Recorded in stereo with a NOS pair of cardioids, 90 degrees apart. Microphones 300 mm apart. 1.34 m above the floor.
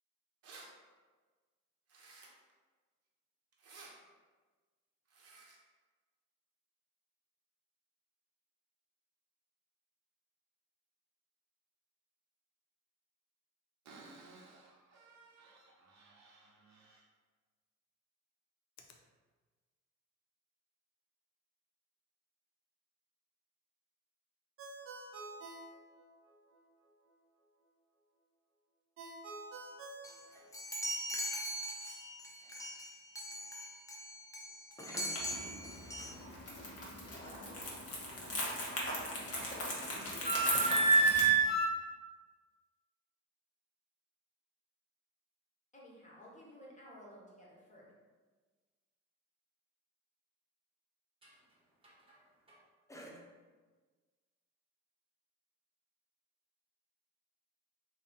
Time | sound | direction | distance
0.4 | keys jangling | 55° right | 0.8 m
13.8 | a cupboard door | 65° right | 0.7 m
18.8 | a finger snap | 65° left | 0.5 m
24.6 | a ringtone | 50° right | 0.5 m
30.0 | a chime | 10° left | 0.5 m
35.1 | crumpling | 50° left | 1.0 m
40.2 | a flute | 20° right | 0.5 m
45.7 | a woman speaking | 25° left | 1.1 m
51.2 | scissors | 20° right | 1.0 m
52.9 | a cough | 10° left | 0.7 m